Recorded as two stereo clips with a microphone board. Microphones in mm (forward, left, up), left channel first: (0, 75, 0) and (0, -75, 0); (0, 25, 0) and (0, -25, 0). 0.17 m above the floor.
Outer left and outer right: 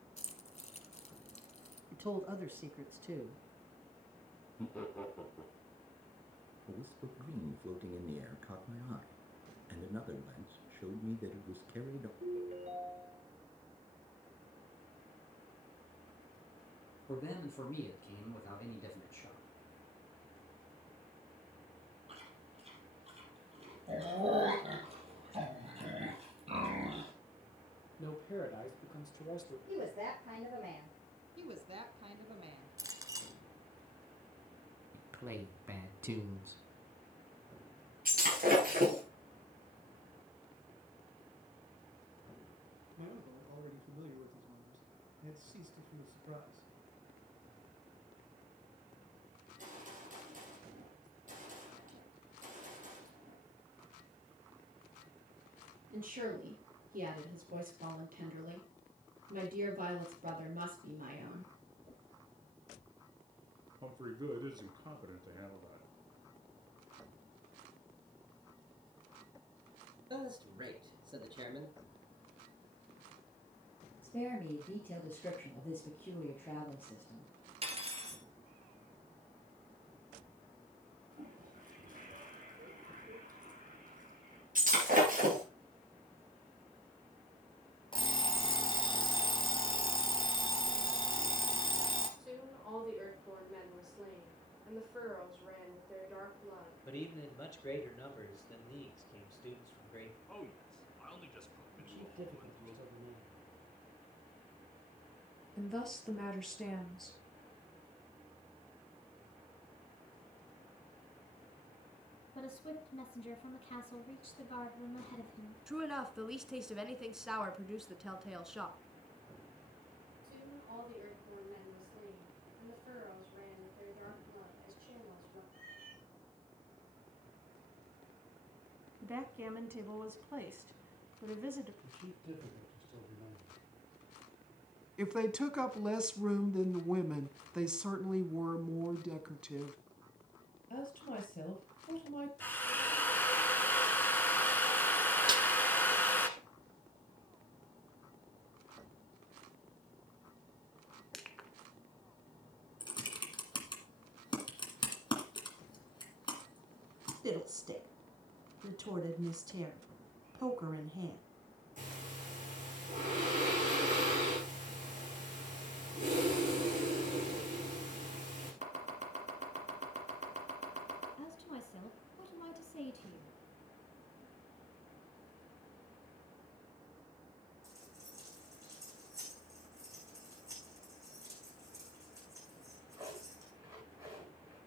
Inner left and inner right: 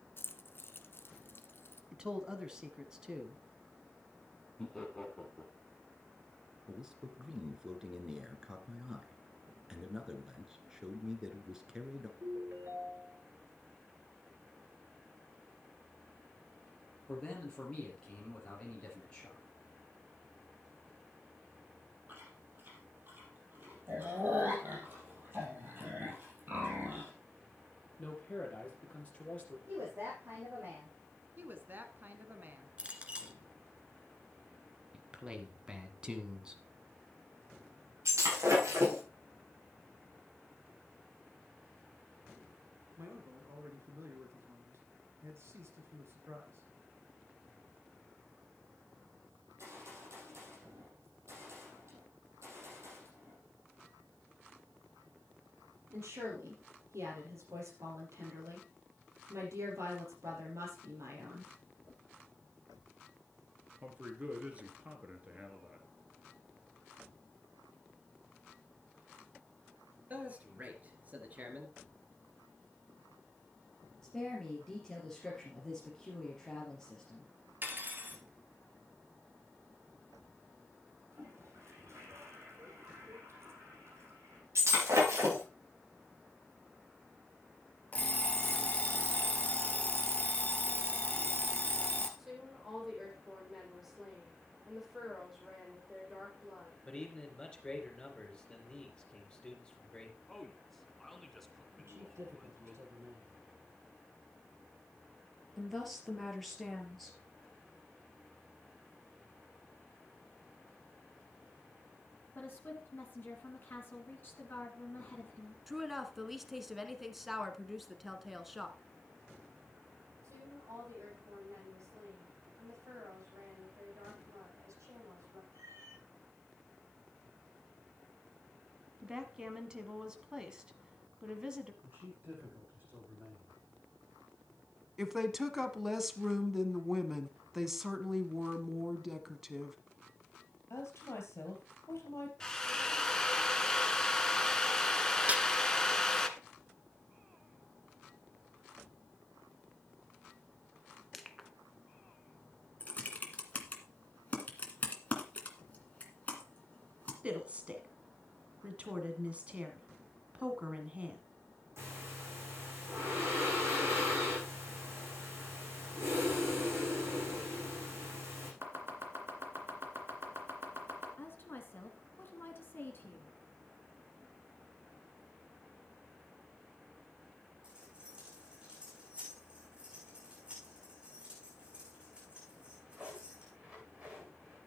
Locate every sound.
0.2 s keys jangling: 50° left (ahead or behind), 1.0 m
1.9 s a man speaking: 15° right (ahead or behind), 1.1 m
4.6 s laughter: 10° left (ahead or behind), 1.2 m
6.7 s a man speaking: 15° right (ahead or behind), 1.8 m
12.2 s a ringtone: 55° right (ahead or behind), 1.8 m
17.1 s a man speaking: 15° left (ahead or behind), 3 m
22.1 s chewing: 45° right (ahead or behind), 4 m
28.0 s a man speaking: 25° left (ahead or behind), 3.5 m
29.7 s a woman speaking: 50° right (ahead or behind), 7 m
31.4 s a woman speaking: 40° right (ahead or behind), 1.4 m
32.8 s a clink: 25° right (ahead or behind), 1.6 m
34.9 s a man speaking: 15° right (ahead or behind), 1.5 m
38.0 s breaking glass: 75° right (ahead or behind), 7 m
43.0 s a man speaking: 55° right (ahead or behind), 2.5 m
49.6 s a gunshot: 60° right (ahead or behind), 5.5 m
55.9 s a woman speaking: 70° right (ahead or behind), 5 m
61.8 s knocking: 45° right (ahead or behind), 8.5 m
63.8 s a man speaking: 30° right (ahead or behind), 2.5 m
70.1 s a man speaking: 30° right (ahead or behind), 3 m
74.0 s a woman speaking: 10° left (ahead or behind), 4 m
77.6 s cutlery clinking: 40° right (ahead or behind), 1.7 m
81.1 s a toilet flushing: 70° right (ahead or behind), 4.5 m
84.5 s breaking glass: 65° right (ahead or behind), 7.5 m
87.9 s an alarm clock: 35° left (ahead or behind), 1.6 m
92.2 s a woman speaking: 5° right (ahead or behind), 6 m
96.8 s a man speaking: 25° left (ahead or behind), 3 m
100.3 s a man speaking: 5° left (ahead or behind), 2 m
101.8 s a man speaking: 70° right (ahead or behind), 4.5 m
105.6 s a woman speaking: 5° left (ahead or behind), 3.5 m
112.3 s a woman speaking: 40° left (ahead or behind), 2 m
115.7 s a woman speaking: 5° right (ahead or behind), 1.5 m
120.2 s a woman speaking: 80° right, 7.5 m
125.5 s a cat meowing: 80° right, 6 m
129.0 s a woman speaking: 15° right (ahead or behind), 1.5 m
131.8 s a man speaking: 40° right (ahead or behind), 9.5 m
135.0 s a woman speaking: 5° right (ahead or behind), 1.1 m
140.7 s a woman speaking: 60° left (ahead or behind), 3 m
142.4 s a drill: 15° left (ahead or behind), 1.1 m
145.3 s a snare drum: 30° right (ahead or behind), 0.6 m
151.1 s crushing: centre (ahead or behind), 1.1 m
152.8 s typing on a keyboard: 30° left (ahead or behind), 1.8 m
157.2 s a woman speaking: 25° right (ahead or behind), 1.8 m
161.8 s breathing: 55° right (ahead or behind), 8 m
168.6 s chopping: 50° right (ahead or behind), 2 m
171.2 s a woman speaking: 45° left (ahead or behind), 2 m
177.6 s keys jangling: 25° right (ahead or behind), 7 m
182.5 s a drawer: 20° right (ahead or behind), 7 m